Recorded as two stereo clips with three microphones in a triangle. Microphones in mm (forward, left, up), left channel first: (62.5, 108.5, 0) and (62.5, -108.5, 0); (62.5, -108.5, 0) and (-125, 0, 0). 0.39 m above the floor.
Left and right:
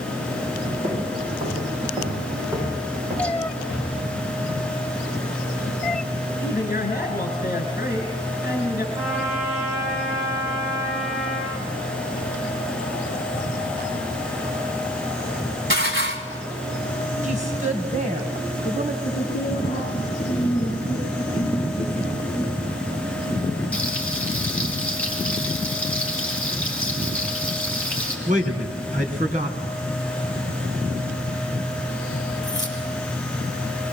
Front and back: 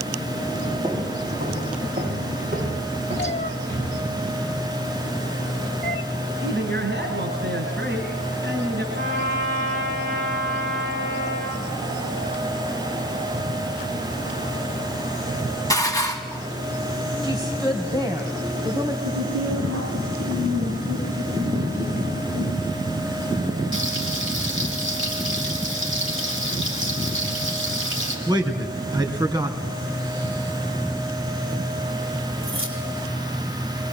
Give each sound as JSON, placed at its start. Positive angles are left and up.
{"t": 0.8, "sound": "footsteps", "azimuth_deg": -150, "distance_m": 9.0}
{"t": 3.2, "sound": "a cat meowing", "azimuth_deg": 5, "distance_m": 1.3}
{"t": 6.4, "sound": "a man speaking", "azimuth_deg": 135, "distance_m": 3.0}
{"t": 8.9, "sound": "a trumpet", "azimuth_deg": 180, "distance_m": 9.0}
{"t": 15.7, "sound": "dishes clattering", "azimuth_deg": -105, "distance_m": 2.0}
{"t": 17.2, "sound": "a woman speaking", "azimuth_deg": -140, "distance_m": 2.5}
{"t": 19.0, "sound": "a woman speaking", "azimuth_deg": 150, "distance_m": 7.5}
{"t": 23.7, "sound": "frying", "azimuth_deg": 175, "distance_m": 3.5}
{"t": 28.3, "sound": "a man speaking", "azimuth_deg": -140, "distance_m": 3.5}
{"t": 32.4, "sound": "keys jangling", "azimuth_deg": 160, "distance_m": 6.0}